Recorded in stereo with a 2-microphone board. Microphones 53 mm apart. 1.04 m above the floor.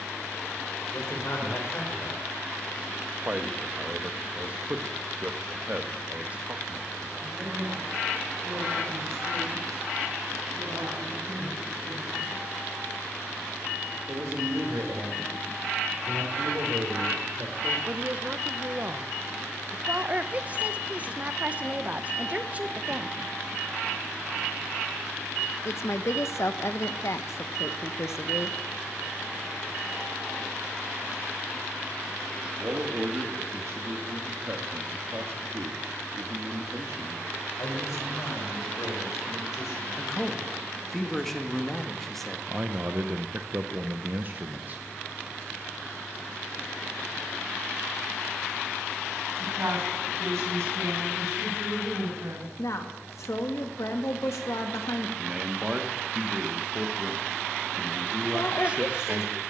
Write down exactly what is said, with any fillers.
What can have that capital? Quite, I would, I would put your head, I would talk There was a river there, not elevated, but But he is not to be long. The small or big sized pieces not pressed in A-bots, and dirt cheap if any. It's my biggest self-evident fact, said Kate conclusively. All orders are considered anti-Catholic to prosecute, giving limitation. I need some time to orders for meditation. A code. Feverish and rheumatic, she said. I nodded and picked up one of the instruments. Now, throw your bramble bush rod behind you. And I embarked eagerly forthwith. Well,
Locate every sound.
0.9 s a man speaking: 65° left (ahead or behind), 4 m
3.2 s a man speaking: 30° right (ahead or behind), 1.1 m
7.2 s a woman speaking: 75° right (ahead or behind), 5 m
14.1 s a man speaking: 75° right (ahead or behind), 3.5 m
17.9 s a woman speaking: 35° right (ahead or behind), 0.6 m
19.9 s a woman speaking: 30° right (ahead or behind), 0.7 m
25.6 s a woman speaking: 60° left (ahead or behind), 0.7 m
32.6 s a man speaking: 55° right (ahead or behind), 2 m
37.6 s a man speaking: 85° left, 5 m
40.0 s a man speaking: 5° left (ahead or behind), 1.4 m
42.5 s a man speaking: 35° right (ahead or behind), 0.7 m
49.4 s a woman speaking: 60° right (ahead or behind), 7.5 m
52.6 s a woman speaking: 70° left (ahead or behind), 1.7 m
55.2 s a man speaking: 25° right (ahead or behind), 1.2 m
58.3 s a woman speaking: 50° left (ahead or behind), 1.0 m